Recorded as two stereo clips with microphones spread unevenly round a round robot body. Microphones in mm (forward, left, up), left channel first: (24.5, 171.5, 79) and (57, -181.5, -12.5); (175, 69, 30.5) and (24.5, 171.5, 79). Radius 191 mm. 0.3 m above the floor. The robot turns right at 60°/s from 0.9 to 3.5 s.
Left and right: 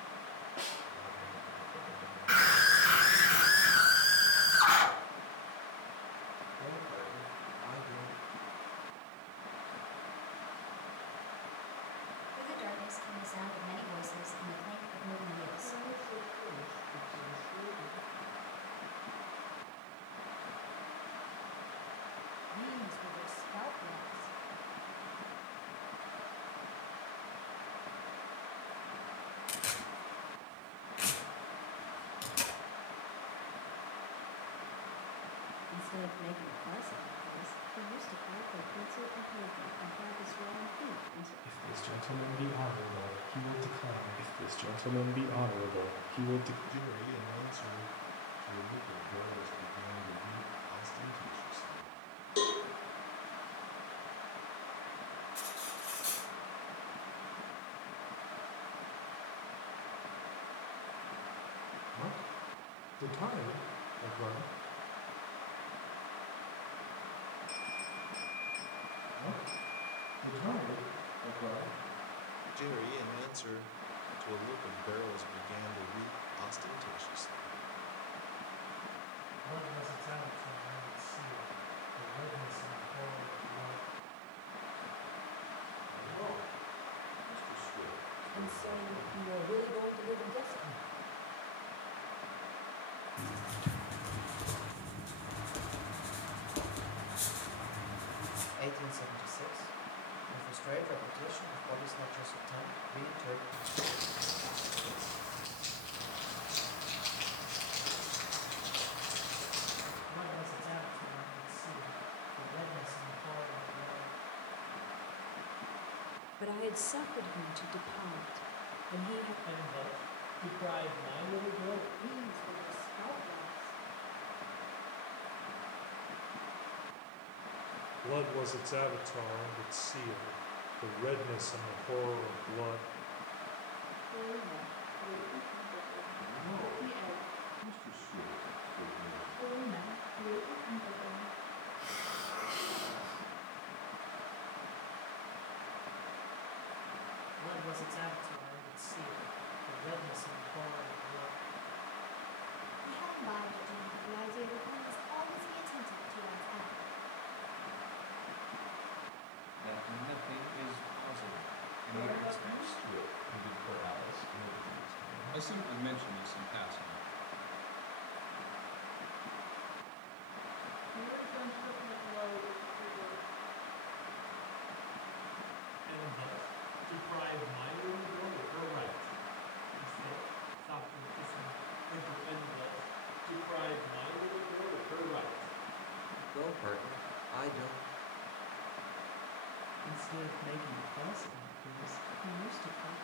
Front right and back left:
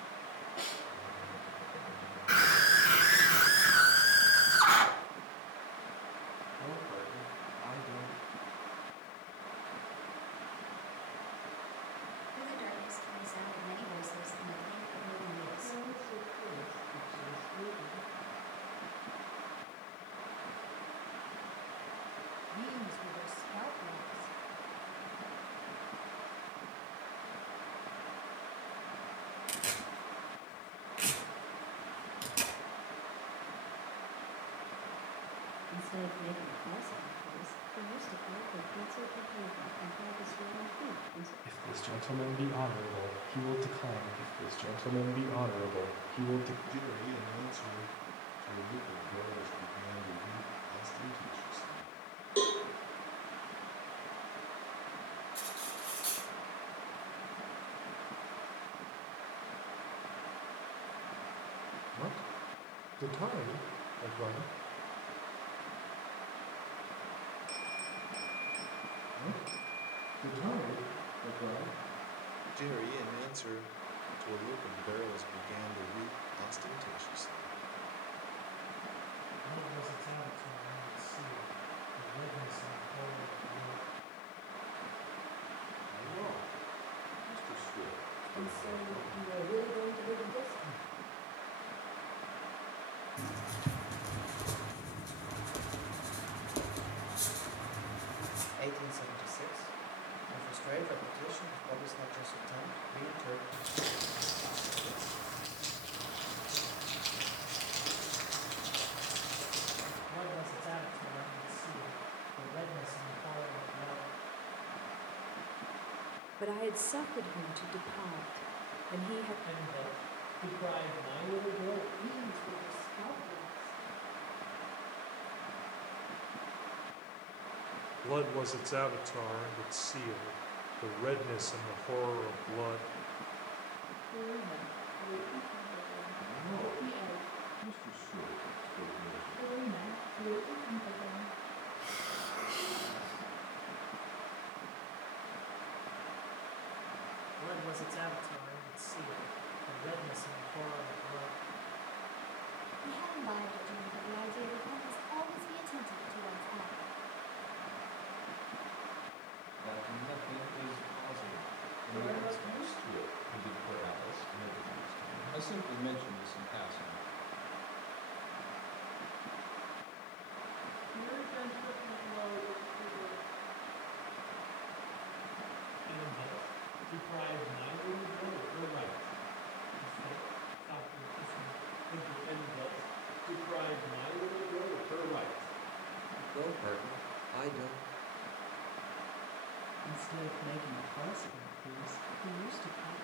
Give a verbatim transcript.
Instead of making a fuss out of this, they used to carve their pencil and paper and carve his swollen feet into... If this gentleman be honorable, he will decline. If this gentleman be honorable, he will decline. Jerry announced her to a book of girls began to read ostentatiously. What? The time? Like what? Jerry, in answer to a look of barrels, began to reap ostentatiously. What was it out to I would see the redness and the whole of the world? No, Mister Swift. And so you are really going to live in destiny? eighteen seventy-six. And for straight repetition of bodies not just attempt, reinterpret. What was its attitude I could see, the redness and the horror of the water. But I had suffered him to depart, and he had... And what? He cried, my little girl eats with the scalpels. Blood was its avatar and its seal, the redness and the horror of blood. No, Mister Swift. Blood was its avatar and its seal, the redness and the horror of blood. He had imbibed it during the idea that one must always be attentive to one's act. That nothing is possible. But I'm not used to it, pleaded poor Alice. I simply mentioned this in passing. And thus, deprived my little girl of her rights. He said, softly kissing her, and thus, deprived my little girl of her rights. Go, partner. I don't. Instead of making a fuss about things, he used to call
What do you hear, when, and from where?
0.6 s a snare drum: 30° right, 1.4 m; by 0.9 s 25° right, 1.4 m
2.3 s a scream: 35° right, 5 m; by 4.8 s 40° left, 5 m
6.6 s a woman speaking: 55° left, 3 m
12.4 s a woman speaking: straight ahead, 3 m
15.6 s a woman speaking: 20° left, 5.5 m
22.5 s a woman speaking: 95° left, 2 m
29.5 s tearing paper: 95° left, 3 m
35.7 s a woman speaking: 140° left, 1.3 m
41.5 s a man speaking: 50° left, 3 m
44.2 s a man speaking: 90° right, 1.1 m
46.7 s a man speaking: 130° left, 3 m
52.4 s a cowbell: 45° left, 4 m
55.4 s cutlery clinking: 25° left, 7 m
61.9 s a man speaking: 75° left, 1.6 m
67.5 s a bell: 55° left, 7 m
69.2 s a man speaking: 75° left, 4.5 m
72.6 s a man speaking: 125° left, 1.0 m
79.4 s a man speaking: 5° right, 3 m
85.9 s a man speaking: 75° left, 5 m
88.3 s a woman speaking: 135° right, 1.4 m
93.2 s writing: 35° left, 3.5 m
98.6 s a man speaking: 140° left, 2.0 m
103.5 s crumpling: 55° left, 6 m
110.1 s a man speaking: 50° left, 3 m
116.4 s a woman speaking: 50° left, 1.2 m
119.5 s a woman speaking: 15° left, 2.5 m
121.9 s a woman speaking: 30° left, 7.5 m
128.0 s a man speaking: 20° left, 1.1 m
134.1 s a woman speaking: 20° left, 5 m
136.2 s a man speaking: 80° left, 4.5 m
139.4 s a woman speaking: 20° left, 7 m
141.8 s a hiss: 20° left, 7 m
147.4 s a man speaking: 65° left, 4 m
152.8 s a woman speaking: 75° left, 3 m
159.6 s a man speaking: 70° right, 1.3 m
161.9 s a man speaking: 150° left, 1.7 m
165.3 s a man speaking: 70° right, 1.5 m
170.9 s a woman speaking: 75° left, 5 m
175.9 s a woman speaking: 60° right, 2 m
182.2 s a woman speaking: 35° left, 7.5 m
186.3 s a woman speaking: 150° left, 1.2 m
189.9 s a woman speaking: 20° left, 2.5 m